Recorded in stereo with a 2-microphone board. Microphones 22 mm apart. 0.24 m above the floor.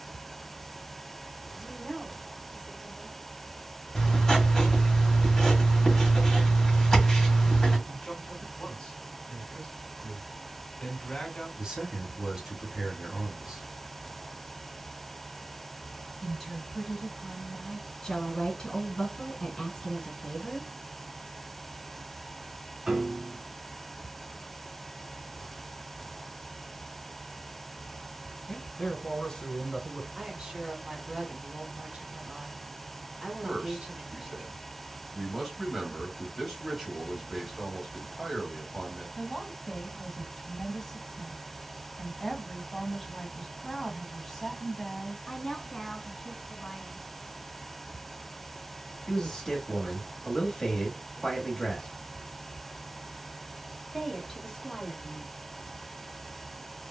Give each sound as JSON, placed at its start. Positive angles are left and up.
{"t": 1.5, "sound": "a woman speaking", "side_deg": -25, "distance_m": 1.0}
{"t": 4.0, "sound": "writing", "side_deg": 15, "distance_m": 1.8}
{"t": 7.9, "sound": "a man speaking", "side_deg": 30, "distance_m": 1.9}
{"t": 11.6, "sound": "a man speaking", "side_deg": -30, "distance_m": 1.7}
{"t": 16.2, "sound": "a woman speaking", "side_deg": 0, "distance_m": 1.1}
{"t": 18.0, "sound": "a woman speaking", "side_deg": 35, "distance_m": 1.5}
{"t": 22.9, "sound": "a piano", "side_deg": -35, "distance_m": 1.6}
{"t": 28.5, "sound": "a man speaking", "side_deg": 35, "distance_m": 1.5}
{"t": 30.1, "sound": "a woman speaking", "side_deg": -45, "distance_m": 1.5}
{"t": 33.4, "sound": "a man speaking", "side_deg": -15, "distance_m": 1.5}
{"t": 39.2, "sound": "a woman speaking", "side_deg": 10, "distance_m": 1.3}
{"t": 45.3, "sound": "a woman speaking", "side_deg": 40, "distance_m": 2.0}
{"t": 49.1, "sound": "a man speaking", "side_deg": 20, "distance_m": 1.5}
{"t": 53.9, "sound": "a woman speaking", "side_deg": 10, "distance_m": 1.4}